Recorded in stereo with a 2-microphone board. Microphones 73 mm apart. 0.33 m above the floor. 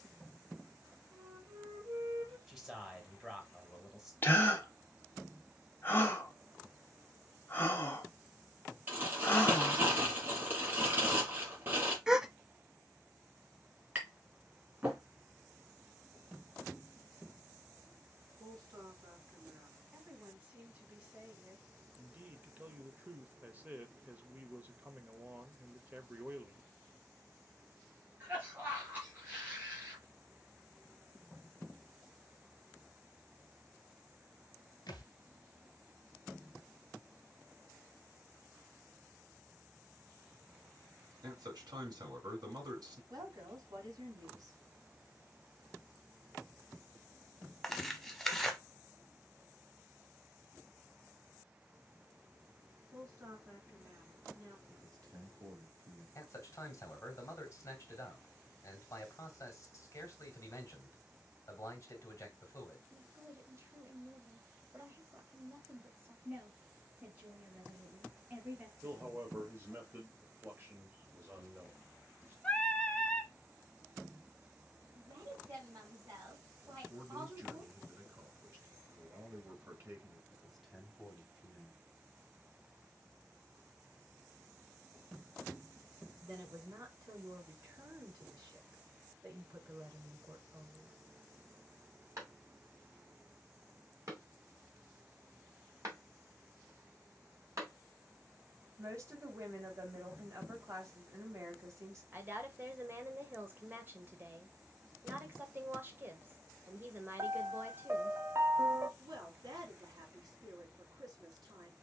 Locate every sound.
1.1 s a flute: 60° right (ahead or behind), 3.5 m
2.5 s a man speaking: 5° right (ahead or behind), 2.0 m
4.2 s a gasp: 30° left (ahead or behind), 1.2 m
8.9 s crumpling: 30° right (ahead or behind), 3.5 m
12.1 s a gasp: 10° right (ahead or behind), 0.5 m
13.9 s tapping: 20° right (ahead or behind), 2.5 m
18.4 s a woman speaking: 55° right (ahead or behind), 3.5 m
19.9 s a woman speaking: 25° right (ahead or behind), 2.5 m
22.0 s a man speaking: 20° right (ahead or behind), 0.9 m
28.2 s a cough: 25° right (ahead or behind), 3 m
34.9 s a thud: 65° left (ahead or behind), 1.3 m
41.2 s a man speaking: 65° right (ahead or behind), 3 m
43.1 s a woman speaking: 60° right (ahead or behind), 2.5 m
47.6 s tearing paper: 5° left (ahead or behind), 0.8 m
52.9 s a woman speaking: 40° right (ahead or behind), 3 m
54.7 s a man speaking: 50° right (ahead or behind), 3 m
56.1 s a man speaking: 45° left (ahead or behind), 1.8 m
62.9 s a woman speaking: 35° right (ahead or behind), 1.6 m
66.2 s a woman speaking: 25° right (ahead or behind), 3 m
68.8 s a man speaking: 25° right (ahead or behind), 1.0 m
72.4 s singing: 15° left (ahead or behind), 0.8 m
75.0 s a woman speaking: 45° right (ahead or behind), 3 m
76.6 s a man speaking: 40° right (ahead or behind), 3 m
80.3 s a man speaking: centre (ahead or behind), 2 m
86.2 s a woman speaking: 45° right (ahead or behind), 4 m
92.2 s a clap: 45° right (ahead or behind), 2.5 m
98.8 s a woman speaking: 40° right (ahead or behind), 2 m
102.1 s a woman speaking: 30° right (ahead or behind), 1.2 m
107.2 s a piano: 35° right (ahead or behind), 0.7 m
109.0 s a woman speaking: 60° right (ahead or behind), 4 m